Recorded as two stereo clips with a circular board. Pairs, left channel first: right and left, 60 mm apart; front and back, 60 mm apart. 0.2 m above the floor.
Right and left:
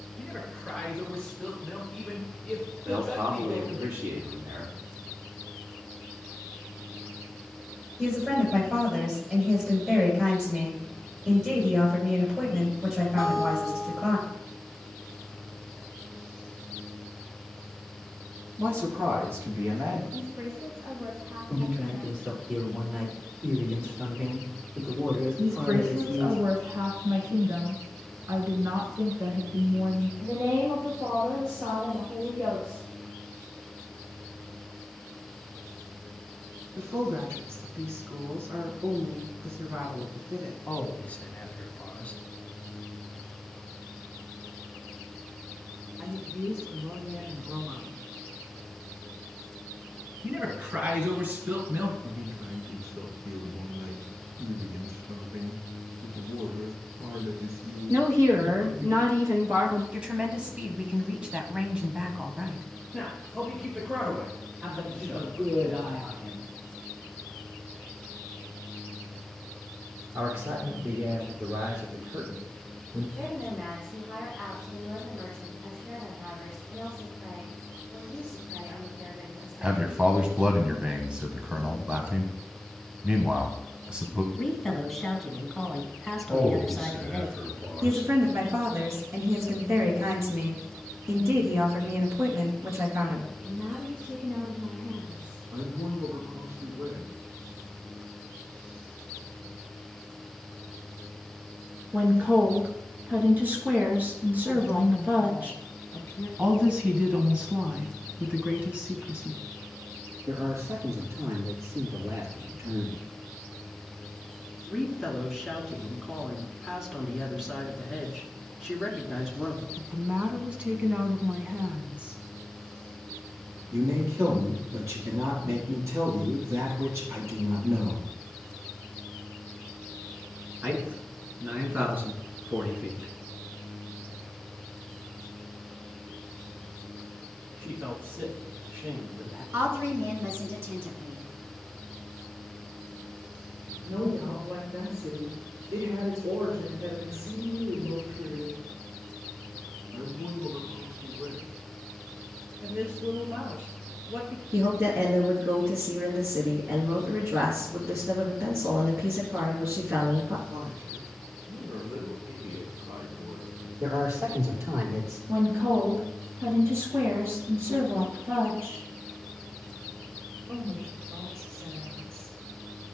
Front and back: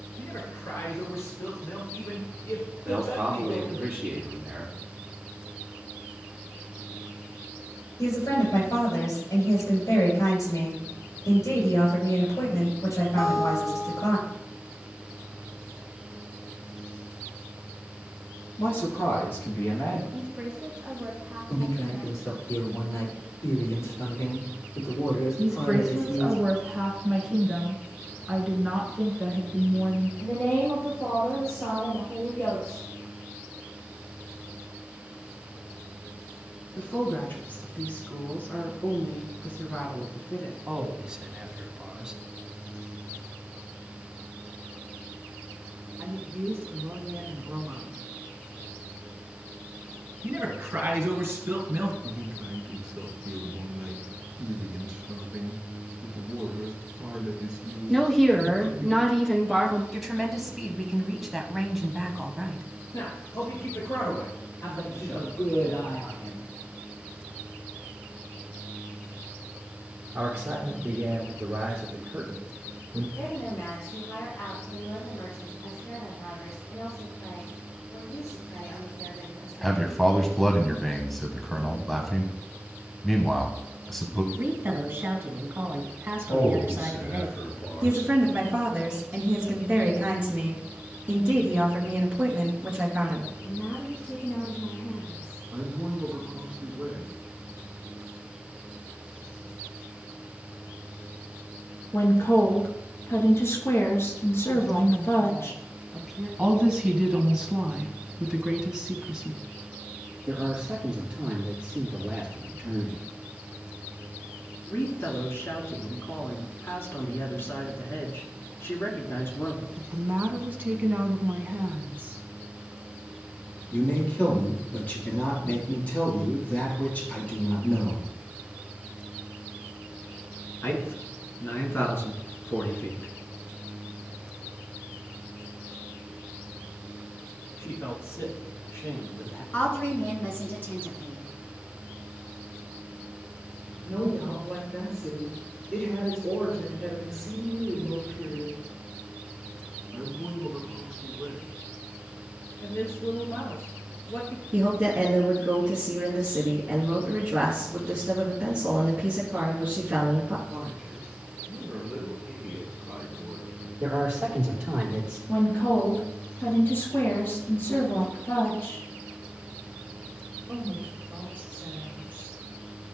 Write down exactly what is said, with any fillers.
He never cries over spilt milk, even if they'll probably appreciate it in there. He is a friend of my father's, and he has been very kind to me. Indeed, he offered me an appointment, which I found it wisest to decline. My surprise can be imagined. We tracked and stopped here one night, eerie and stunning, with the waters. These bracelets are worth half my kingdom. I did not think there had been more than... In the name of the Father, the Son, and the Holy Ghost. The full graduates of these schools are only the survival of the fittest. Oh, he said after a pause. I have used ammonia and bromine. He never cries over spilt milk. He drank himself here one night, living and starving, with the water hard at his heels. No hearer, not even Bartle. Your tremendous speed, we can reach that range and back all right. Now, hope you keep the crowd away. I'm going to keep a good eye on him. Our excitement began at the rise of the curtain. They're nomads who hire out to the northern merchants as caravan drivers and also prey, or used to prey on the caravans. Have your father's blood in your veins, said the colonel, laughing. Meanwhile, I suppose... Three fellows shouting and calling passed on oh, the other side of the lake. He is a friend of my father's, and he has been very kind to me. Indeed, he offered me an appointment, which I found him. The matter is taken out of my hands. I'm going over Crosby Way. When cold, cut into squares and serve like a fudge. All this he did on the sly, with the greatest secrecy. There are seconds of time that seem to last an eternity. Three fellows shouting and calling passed on the other side of the hedge. She recognized one of them. The matter was taken out of my hands. You may kill me, but you cannot make me tell you that which I do not know. Height, nine thousand forty feet. She felt sick, ashamed with that. All three men listened attentively. No doubt, like that city, it had its origin at an exceedingly low period. I'm going over Crosby Way. And this little mouse, what? He hoped that Edna would go to see her in the city and wrote her address with the stub of a pencil on a piece of card which she found in the pocket. You're a little idiot, cried. There are seconds of time. It's when cold, cut into squares and serve like fudge. Only false sounds.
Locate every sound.
0.2 s a man speaking: 5° left, 2.5 m
2.9 s a man speaking: 110° left, 4 m
8.0 s a woman speaking: 20° left, 5 m
13.2 s a guitar: 90° left, 3.5 m
18.6 s a man speaking: 45° left, 4 m
20.1 s a woman speaking: 115° left, 3.5 m
21.5 s a man speaking: 30° left, 5 m
25.4 s a woman speaking: 100° left, 2.5 m
30.2 s a woman speaking: 60° left, 3 m
36.8 s a woman speaking: 55° left, 2.5 m
40.7 s a man speaking: 120° right, 1.2 m
46.0 s a woman speaking: 155° left, 1.5 m
50.2 s a man speaking: 145° left, 3 m
52.0 s a man speaking: 105° left, 3 m
57.9 s a woman speaking: 85° left, 2.5 m
59.9 s a woman speaking: 100° left, 1.0 m
62.9 s a man speaking: 10° left, 3 m
64.6 s a man speaking: 30° left, 5 m
70.2 s a man speaking: 125° left, 3 m
73.1 s a woman speaking: 20° left, 3 m
79.6 s a man speaking: 80° left, 1.0 m
84.3 s a woman speaking: 175° right, 1.9 m
86.3 s a man speaking: 10° left, 3 m
87.8 s a woman speaking: 110° left, 3 m
93.3 s a woman speaking: 40° left, 2 m
95.5 s a man speaking: 110° left, 3 m
101.9 s a woman speaking: 35° left, 2.5 m
104.5 s a woman speaking: 90° right, 1.5 m
106.4 s a woman speaking: 120° left, 1.8 m
110.3 s a man speaking: 105° left, 4 m
114.7 s a woman speaking: 15° left, 2.0 m
119.8 s a woman speaking: 145° left, 1.3 m
123.7 s a man speaking: 65° left, 4 m
130.6 s a man speaking: 40° left, 2.5 m
137.6 s a man speaking: 40° left, 3.5 m
139.5 s a woman speaking: 55° left, 2.5 m
143.8 s a woman speaking: 85° left, 4.5 m
149.9 s a man speaking: 105° left, 3 m
152.6 s a woman speaking: 45° left, 3.5 m
154.5 s a woman speaking: 115° left, 2.5 m
160.5 s a man speaking: 105° left, 3.5 m
163.8 s a man speaking: 120° left, 4 m
165.3 s a woman speaking: 55° left, 4 m
170.5 s a woman speaking: 120° left, 4 m